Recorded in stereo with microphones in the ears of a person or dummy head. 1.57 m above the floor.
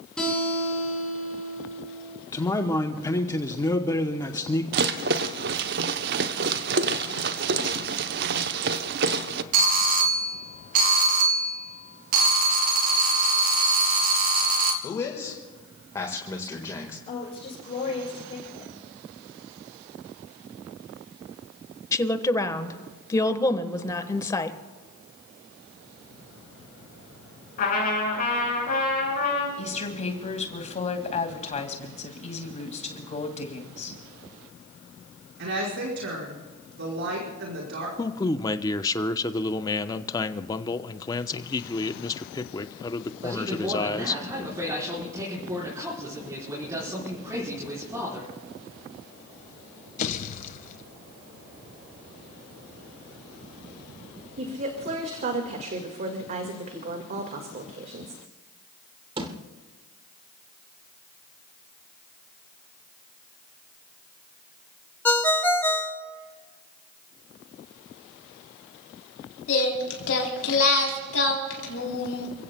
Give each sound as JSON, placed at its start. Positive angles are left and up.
{"t": 0.2, "sound": "a guitar", "side_deg": 5, "distance_m": 8.0}
{"t": 2.3, "sound": "a man speaking", "side_deg": 20, "distance_m": 0.8}
{"t": 4.7, "sound": "a rattle", "side_deg": -60, "distance_m": 0.7}
{"t": 9.5, "sound": "a doorbell", "side_deg": -50, "distance_m": 2.0}
{"t": 14.8, "sound": "a man speaking", "side_deg": 15, "distance_m": 1.5}
{"t": 17.1, "sound": "a woman speaking", "side_deg": 45, "distance_m": 7.0}
{"t": 21.9, "sound": "a woman speaking", "side_deg": 15, "distance_m": 1.2}
{"t": 27.6, "sound": "a trumpet", "side_deg": 55, "distance_m": 5.0}
{"t": 29.6, "sound": "a woman speaking", "side_deg": 40, "distance_m": 2.0}
{"t": 35.4, "sound": "a woman speaking", "side_deg": -65, "distance_m": 5.0}
{"t": 38.0, "sound": "a man speaking", "side_deg": 20, "distance_m": 0.8}
{"t": 43.2, "sound": "a man speaking", "side_deg": -20, "distance_m": 4.0}
{"t": 50.0, "sound": "a pop", "side_deg": 40, "distance_m": 1.3}
{"t": 54.4, "sound": "a woman speaking", "side_deg": -40, "distance_m": 1.8}
{"t": 59.2, "sound": "a thud", "side_deg": -30, "distance_m": 2.5}
{"t": 65.0, "sound": "a ringtone", "side_deg": 10, "distance_m": 0.8}
{"t": 69.5, "sound": "singing", "side_deg": 75, "distance_m": 3.0}